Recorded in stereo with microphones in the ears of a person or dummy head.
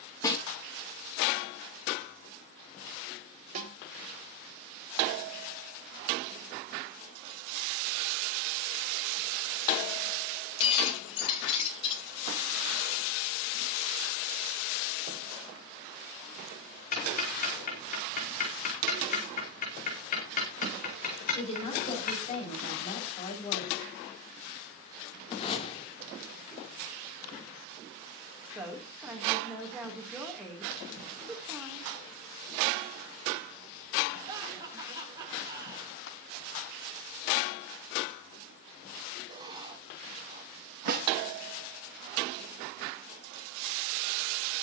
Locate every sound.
0.2 s a snare drum: 25° left (ahead or behind), 6 m
3.5 s a snare drum: 40° right (ahead or behind), 5 m
10.6 s breaking glass: 35° left (ahead or behind), 4 m
16.9 s ticking: 45° left (ahead or behind), 4.5 m
21.4 s a woman speaking: 30° left (ahead or behind), 5.5 m
25.3 s a whoosh: 40° left (ahead or behind), 2.5 m
28.6 s a woman speaking: 10° right (ahead or behind), 3 m
34.2 s laughter: 15° right (ahead or behind), 5 m
36.1 s crushing: 75° left (ahead or behind), 3.5 m
39.3 s writing: 20° right (ahead or behind), 7 m
40.9 s a snare drum: 55° right (ahead or behind), 1.7 m